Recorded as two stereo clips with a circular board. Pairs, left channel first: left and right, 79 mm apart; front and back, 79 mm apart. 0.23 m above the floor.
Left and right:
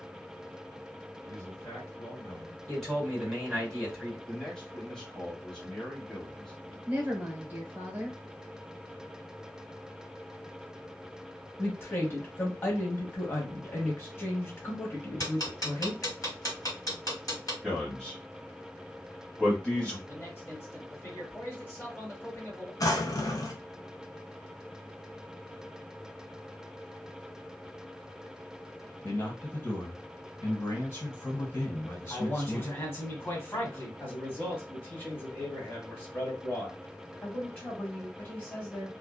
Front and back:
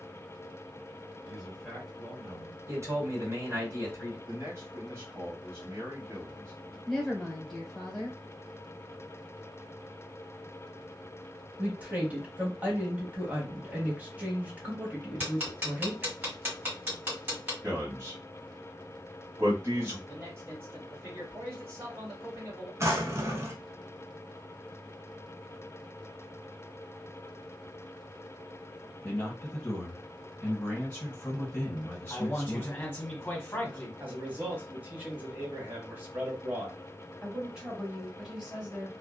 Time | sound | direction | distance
1.2 | a man speaking | 90° left | 1.9 m
2.7 | a man speaking | 175° left | 1.8 m
4.3 | a man speaking | 165° left | 1.2 m
6.9 | a woman speaking | 85° right | 1.3 m
11.6 | a woman speaking | 125° left | 1.1 m
15.2 | ticking | 115° left | 2 m
17.6 | a man speaking | 160° left | 1.1 m
20.1 | a man speaking | 135° left | 2.0 m
22.8 | a drawer | 130° left | 0.7 m
29.0 | a man speaking | 55° left | 1.8 m
32.1 | a man speaking | 55° left | 1.6 m
34.0 | a man speaking | 130° left | 1.3 m
37.2 | a woman speaking | 110° left | 1.3 m